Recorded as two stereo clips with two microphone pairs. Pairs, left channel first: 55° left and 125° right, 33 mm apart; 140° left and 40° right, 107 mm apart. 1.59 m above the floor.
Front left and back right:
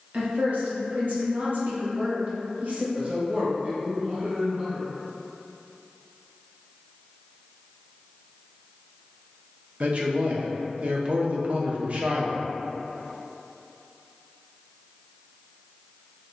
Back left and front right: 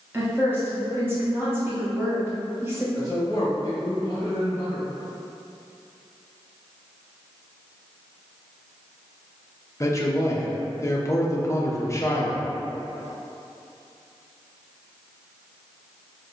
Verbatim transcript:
At first the prince could not speak a word. He simply "There's a worm in your potted and butter." Bet your life. They are part of the plunder from Shiloh.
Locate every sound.
0.1 s a woman speaking: 105° right, 1.1 m
3.0 s a man speaking: 165° right, 1.3 m
9.8 s a man speaking: 160° right, 0.6 m